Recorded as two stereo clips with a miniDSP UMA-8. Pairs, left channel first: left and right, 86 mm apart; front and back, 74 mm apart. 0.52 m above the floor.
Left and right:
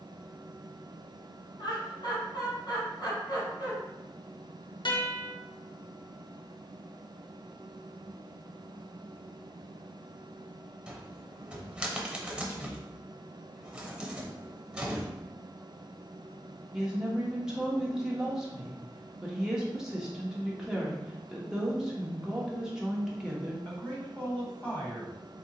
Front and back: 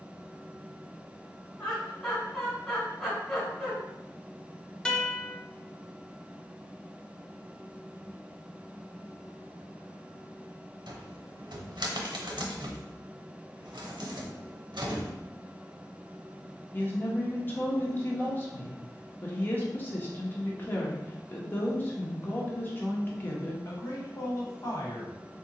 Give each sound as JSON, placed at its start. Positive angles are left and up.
{"t": 1.6, "sound": "laughter", "azimuth_deg": 85, "distance_m": 2.0}
{"t": 4.8, "sound": "a guitar", "azimuth_deg": 80, "distance_m": 0.6}
{"t": 10.9, "sound": "a cupboard door", "azimuth_deg": -170, "distance_m": 0.7}
{"t": 16.7, "sound": "a woman speaking", "azimuth_deg": -15, "distance_m": 0.8}
{"t": 23.6, "sound": "a man speaking", "azimuth_deg": 20, "distance_m": 1.5}